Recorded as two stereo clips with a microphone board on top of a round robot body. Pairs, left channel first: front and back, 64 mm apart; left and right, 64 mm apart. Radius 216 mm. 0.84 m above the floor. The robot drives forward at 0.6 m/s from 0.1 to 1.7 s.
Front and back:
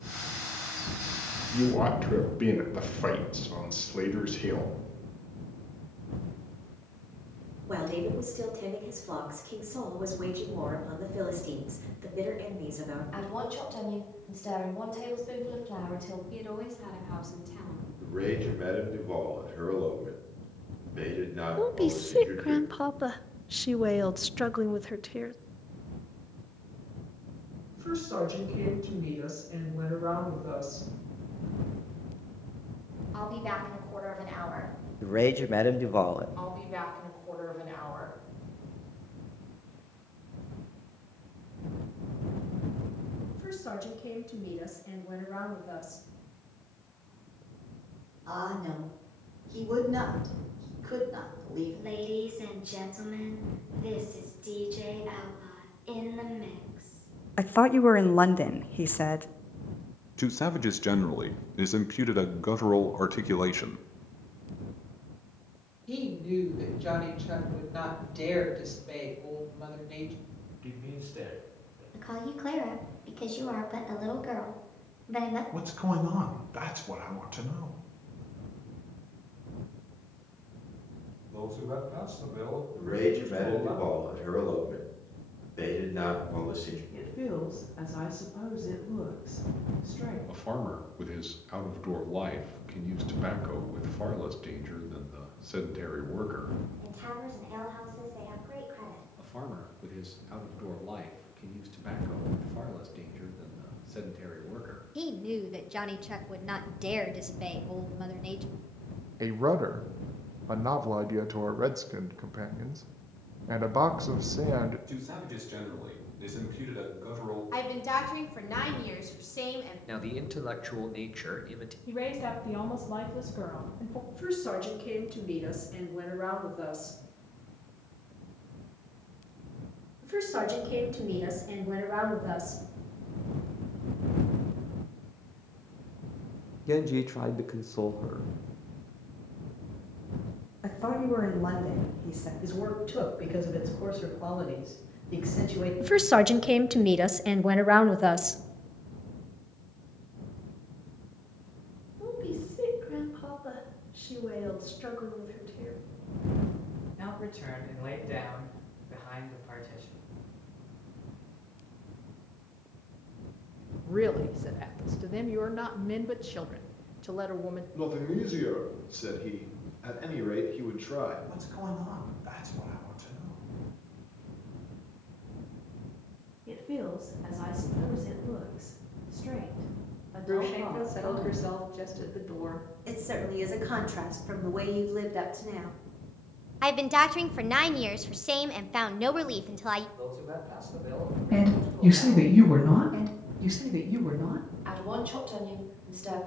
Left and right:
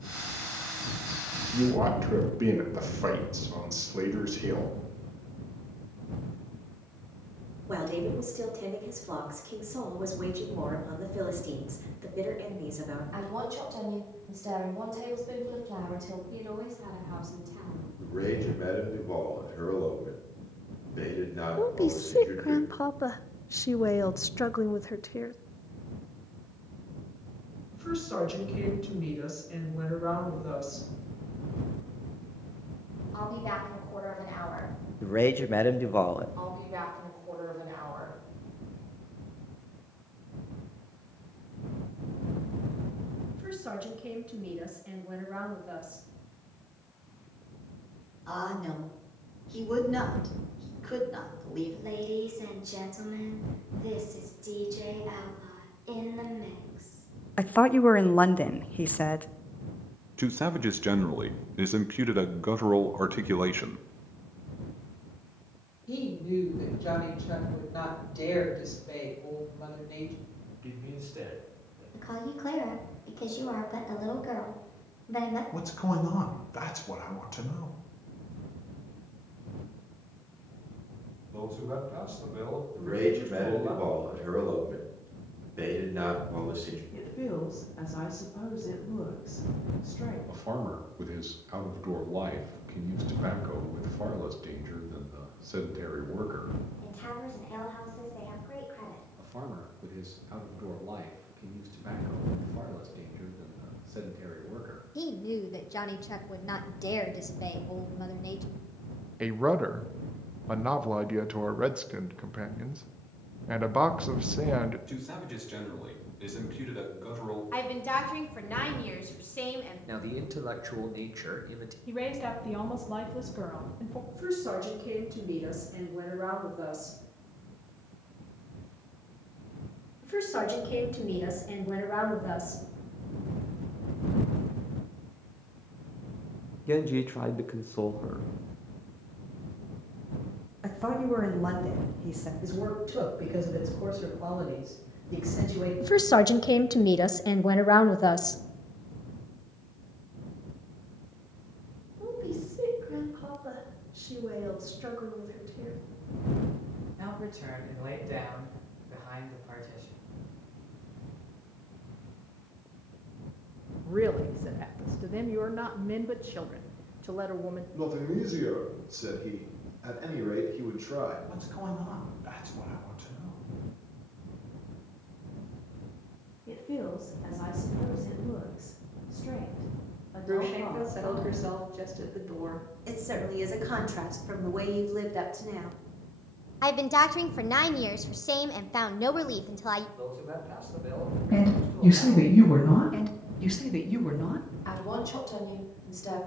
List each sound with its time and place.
1.5 s a man speaking: 65° right, 2 m
7.7 s a woman speaking: 135° right, 4.5 m
13.1 s a woman speaking: 70° right, 5 m
16.3 s a woman speaking: 85° right, 4 m
18.0 s a man speaking: 110° left, 4 m
21.6 s a woman speaking: 90° left, 0.5 m
27.7 s a woman speaking: 175° right, 6.5 m
33.1 s a woman speaking: 85° left, 3 m
35.0 s a man speaking: 40° left, 0.8 m
36.4 s a woman speaking: 75° right, 4.5 m
43.3 s a woman speaking: 25° right, 2.5 m
48.3 s a woman speaking: 175° left, 5 m
51.7 s a woman speaking: 115° right, 4 m
57.4 s a woman speaking: 40° left, 0.7 m
60.2 s a man speaking: 35° right, 0.6 m
65.9 s a woman speaking: 85° left, 4 m
70.6 s a man speaking: 135° right, 4.5 m
71.9 s a woman speaking: 75° left, 3.5 m
75.5 s a man speaking: 120° left, 1.6 m
81.3 s a man speaking: 150° right, 5 m
82.8 s a man speaking: 40° right, 2.5 m
86.9 s a woman speaking: 50° left, 2 m
90.3 s a man speaking: 100° right, 2.5 m
96.8 s a woman speaking: 140° left, 2.5 m
99.2 s a man speaking: 95° right, 1.9 m
105.0 s a woman speaking: 100° left, 1.3 m
109.2 s a man speaking: 165° right, 0.6 m
114.9 s a man speaking: 175° right, 4.5 m
117.5 s a woman speaking: 30° left, 2 m
119.9 s a man speaking: 80° right, 1.4 m
121.9 s a woman speaking: 5° left, 1.6 m
124.1 s a woman speaking: 70° right, 3.5 m
130.0 s a woman speaking: 140° left, 3.5 m
136.7 s a man speaking: 30° left, 0.8 m
140.6 s a woman speaking: 5° right, 1.6 m
142.4 s a man speaking: 55° right, 4 m
145.8 s a woman speaking: 100° left, 0.6 m
152.0 s a woman speaking: 60° right, 3.5 m
157.0 s a man speaking: 65° right, 4 m
163.9 s a woman speaking: 90° right, 0.9 m
167.7 s a man speaking: 65° right, 3.5 m
171.3 s a man speaking: 155° right, 6 m
176.5 s a woman speaking: 110° left, 1.8 m
180.3 s a woman speaking: 45° right, 3 m
182.9 s a woman speaking: 130° right, 2.5 m
186.6 s a woman speaking: 100° left, 0.7 m
190.0 s a man speaking: 150° right, 6 m
191.3 s a woman speaking: 90° left, 2 m
192.9 s a woman speaking: 170° left, 2.5 m
194.7 s a woman speaking: 115° left, 5.5 m